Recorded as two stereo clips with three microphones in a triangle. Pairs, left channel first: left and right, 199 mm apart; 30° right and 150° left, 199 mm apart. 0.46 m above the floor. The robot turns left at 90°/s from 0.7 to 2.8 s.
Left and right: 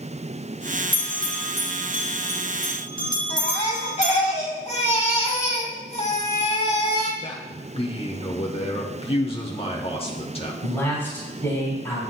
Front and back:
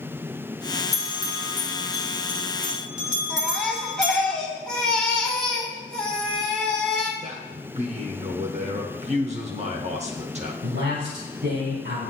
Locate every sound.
0.9 s a bell: 75° right, 1.2 m; by 4.3 s 115° left, 1.2 m
3.3 s a baby crying: 55° left, 1.1 m
7.2 s a man speaking: 130° left, 0.8 m
10.6 s a man speaking: 170° left, 2.5 m